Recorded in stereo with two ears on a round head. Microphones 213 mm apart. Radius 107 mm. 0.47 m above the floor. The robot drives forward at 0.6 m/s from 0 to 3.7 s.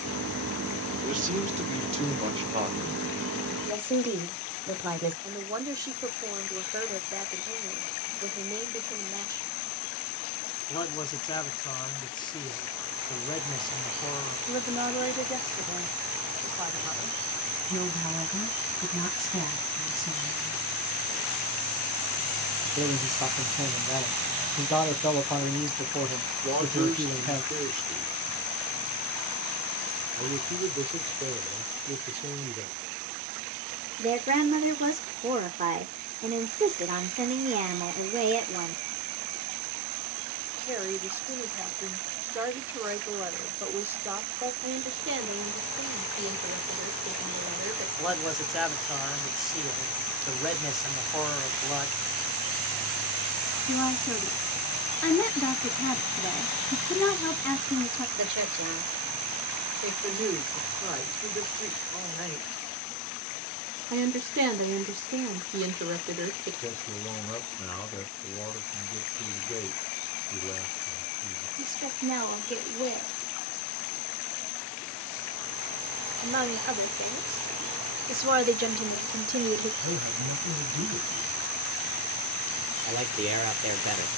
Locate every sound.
1.0 s a man speaking: 35° right (ahead or behind), 1.2 m; by 3.0 s 20° right (ahead or behind), 2 m
3.6 s a woman speaking: 10° right (ahead or behind), 1.0 m
5.2 s a woman speaking: 15° right (ahead or behind), 0.8 m
10.7 s a man speaking: 20° left (ahead or behind), 0.7 m
14.5 s a woman speaking: 15° right (ahead or behind), 1.1 m
17.7 s a woman speaking: centre (ahead or behind), 3 m
22.8 s a man speaking: centre (ahead or behind), 0.9 m
26.4 s a man speaking: 40° right (ahead or behind), 1.5 m
30.2 s a man speaking: 25° right (ahead or behind), 0.8 m
34.0 s a woman speaking: 35° right (ahead or behind), 1.0 m
40.7 s a woman speaking: 10° right (ahead or behind), 0.8 m
44.6 s a woman speaking: 50° right (ahead or behind), 1.4 m
48.0 s a man speaking: centre (ahead or behind), 0.8 m
53.7 s a woman speaking: 5° left (ahead or behind), 1.0 m
58.2 s a woman speaking: 50° right (ahead or behind), 1.5 m
60.0 s a woman speaking: 40° right (ahead or behind), 1.6 m
63.9 s a woman speaking: 40° right (ahead or behind), 1.2 m
66.6 s a man speaking: 10° left (ahead or behind), 1.6 m
71.6 s a woman speaking: 35° right (ahead or behind), 1.5 m
76.2 s a woman speaking: 40° right (ahead or behind), 1.0 m
79.8 s a man speaking: 55° right (ahead or behind), 1.5 m
82.8 s a man speaking: 30° right (ahead or behind), 0.9 m